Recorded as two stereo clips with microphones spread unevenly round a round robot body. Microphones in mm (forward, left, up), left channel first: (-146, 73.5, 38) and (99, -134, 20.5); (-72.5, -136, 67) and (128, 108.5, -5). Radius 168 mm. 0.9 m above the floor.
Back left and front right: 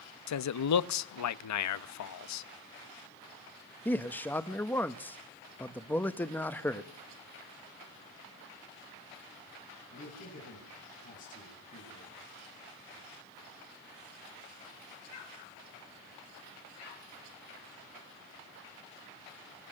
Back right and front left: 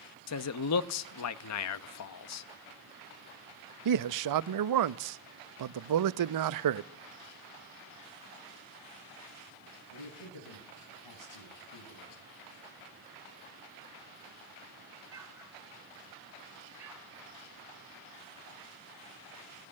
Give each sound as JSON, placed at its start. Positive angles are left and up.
{"t": 0.3, "sound": "a man speaking", "azimuth_deg": 180, "distance_m": 0.8}
{"t": 3.9, "sound": "a man speaking", "azimuth_deg": 55, "distance_m": 0.8}
{"t": 9.9, "sound": "a man speaking", "azimuth_deg": -155, "distance_m": 9.5}
{"t": 15.1, "sound": "an explosion", "azimuth_deg": 135, "distance_m": 4.5}